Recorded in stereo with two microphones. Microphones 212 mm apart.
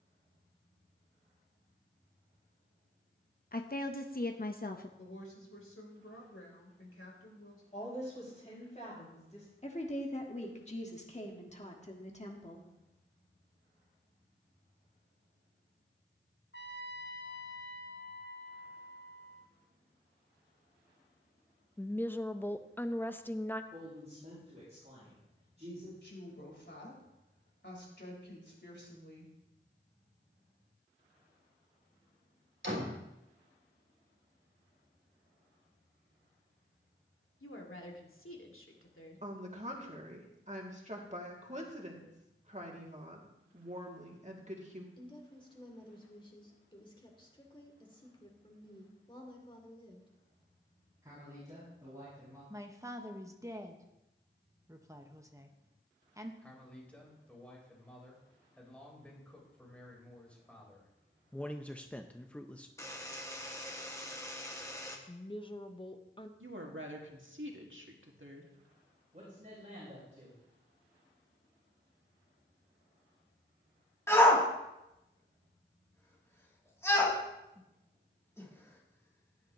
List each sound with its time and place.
3.5 s a woman speaking: 45° left (ahead or behind), 0.8 m
5.0 s a woman speaking: 85° left, 3 m
7.7 s a woman speaking: 35° left (ahead or behind), 5 m
9.6 s a woman speaking: 30° left (ahead or behind), 1.4 m
16.5 s a trumpet: 70° left (ahead or behind), 1.6 m
21.8 s a woman speaking: 10° left (ahead or behind), 0.6 m
23.7 s a woman speaking: 30° right (ahead or behind), 6 m
26.0 s a woman speaking: 55° left (ahead or behind), 3.5 m
32.6 s a door slam: 65° right (ahead or behind), 3 m
37.4 s a woman speaking: 80° left, 2 m
39.2 s a woman speaking: 35° right (ahead or behind), 2 m
45.0 s a woman speaking: 25° left (ahead or behind), 2.5 m
51.0 s a man speaking: 15° right (ahead or behind), 6 m
52.5 s a man speaking: 15° right (ahead or behind), 1.0 m
56.4 s a man speaking: 5° left (ahead or behind), 3.5 m
61.3 s a man speaking: 5° left (ahead or behind), 0.5 m
62.8 s a buzzer: 15° left (ahead or behind), 1.4 m
65.1 s a woman speaking: 25° left (ahead or behind), 0.8 m
66.4 s a woman speaking: 70° right (ahead or behind), 1.8 m
69.1 s a man speaking: 35° right (ahead or behind), 4.5 m
74.1 s a shout: 10° left (ahead or behind), 2.5 m